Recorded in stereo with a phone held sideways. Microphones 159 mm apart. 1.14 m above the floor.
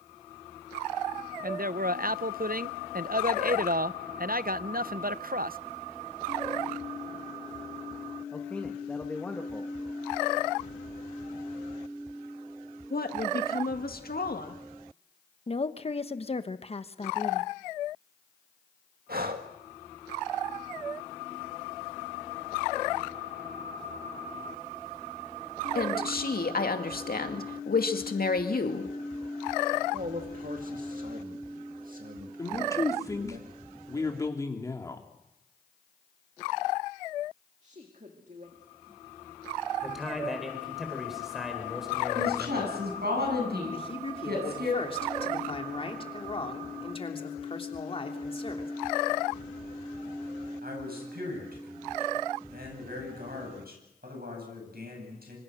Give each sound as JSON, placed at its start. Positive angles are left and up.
{"t": 1.4, "sound": "a man speaking", "side_deg": -65, "distance_m": 0.5}
{"t": 8.3, "sound": "a man speaking", "side_deg": 10, "distance_m": 2.0}
{"t": 12.9, "sound": "a woman speaking", "side_deg": 75, "distance_m": 1.7}
{"t": 15.5, "sound": "a woman speaking", "side_deg": 40, "distance_m": 1.2}
{"t": 19.1, "sound": "breathing", "side_deg": -70, "distance_m": 1.9}
{"t": 25.8, "sound": "a woman speaking", "side_deg": 70, "distance_m": 2.5}
{"t": 29.9, "sound": "a man speaking", "side_deg": -60, "distance_m": 2.0}
{"t": 32.4, "sound": "a man speaking", "side_deg": 20, "distance_m": 3.0}
{"t": 37.6, "sound": "a woman speaking", "side_deg": -50, "distance_m": 2.5}
{"t": 39.8, "sound": "a man speaking", "side_deg": 0, "distance_m": 4.5}
{"t": 42.1, "sound": "a woman speaking", "side_deg": -85, "distance_m": 8.0}
{"t": 43.7, "sound": "a man speaking", "side_deg": 35, "distance_m": 3.0}
{"t": 50.6, "sound": "a man speaking", "side_deg": -75, "distance_m": 9.0}